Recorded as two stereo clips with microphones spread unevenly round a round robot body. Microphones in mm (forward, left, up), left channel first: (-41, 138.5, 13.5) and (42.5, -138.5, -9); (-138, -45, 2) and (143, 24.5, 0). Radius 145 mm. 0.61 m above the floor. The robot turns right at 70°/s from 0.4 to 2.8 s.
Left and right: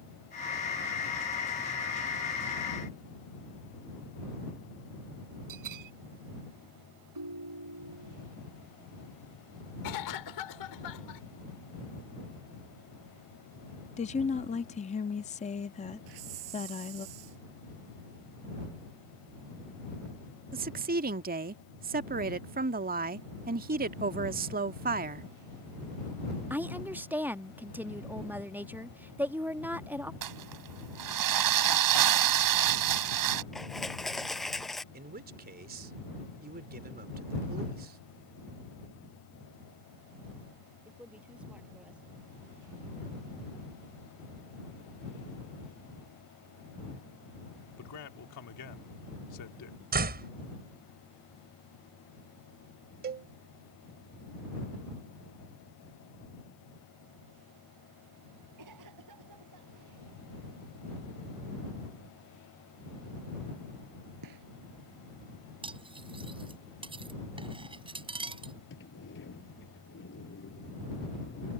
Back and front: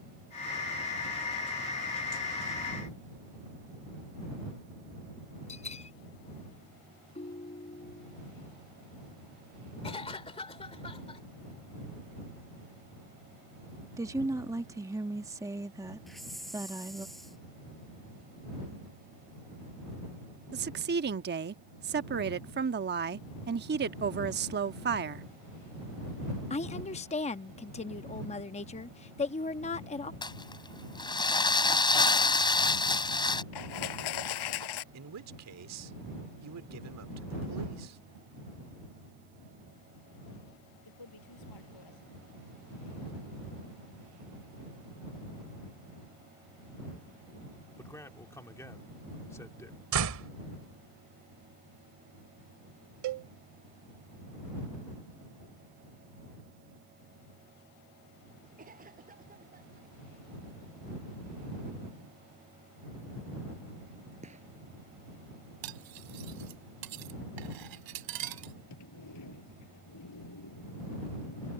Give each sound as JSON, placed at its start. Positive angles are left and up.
{"t": 5.5, "sound": "a bell", "azimuth_deg": -100}
{"t": 7.2, "sound": "a ringtone", "azimuth_deg": -95}
{"t": 9.8, "sound": "a cough", "azimuth_deg": 125}
{"t": 14.0, "sound": "a woman speaking", "azimuth_deg": 75}
{"t": 16.1, "sound": "a hiss", "azimuth_deg": -75}
{"t": 20.5, "sound": "a woman speaking", "azimuth_deg": -30}
{"t": 26.5, "sound": "a woman speaking", "azimuth_deg": -140}
{"t": 30.2, "sound": "crumpling", "azimuth_deg": -90}
{"t": 33.5, "sound": "crushing", "azimuth_deg": -165}
{"t": 34.9, "sound": "a man speaking", "azimuth_deg": -15}
{"t": 40.9, "sound": "a woman speaking", "azimuth_deg": -160}
{"t": 47.8, "sound": "a man speaking", "azimuth_deg": 115}
{"t": 49.9, "sound": "a door slam", "azimuth_deg": -15}
{"t": 53.0, "sound": "a cowbell", "azimuth_deg": -15}
{"t": 58.6, "sound": "a cough", "azimuth_deg": -50}
{"t": 64.2, "sound": "a gunshot", "azimuth_deg": -55}
{"t": 65.6, "sound": "cutlery clinking", "azimuth_deg": 0}
{"t": 68.7, "sound": "a sliding door", "azimuth_deg": 160}